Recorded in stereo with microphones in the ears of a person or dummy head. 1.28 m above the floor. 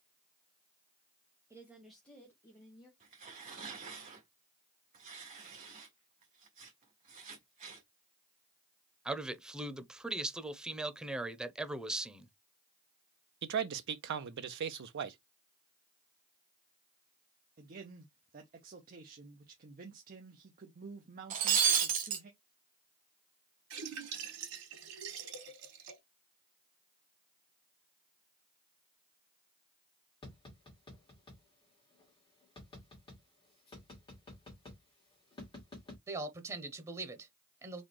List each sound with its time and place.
1.5 s a woman speaking: 15° right (ahead or behind), 0.9 m; by 2.9 s 25° left (ahead or behind), 1.6 m
3.0 s tearing paper: 35° right (ahead or behind), 1.6 m
9.1 s a man speaking: 5° right (ahead or behind), 0.7 m
13.4 s a man speaking: 60° right (ahead or behind), 0.7 m
17.6 s a man speaking: 40° right (ahead or behind), 0.8 m
21.3 s breaking glass: 30° right (ahead or behind), 0.8 m
23.7 s a splash: 85° right, 2 m
30.2 s tapping: 30° left (ahead or behind), 2 m
36.1 s a man speaking: 20° right (ahead or behind), 0.7 m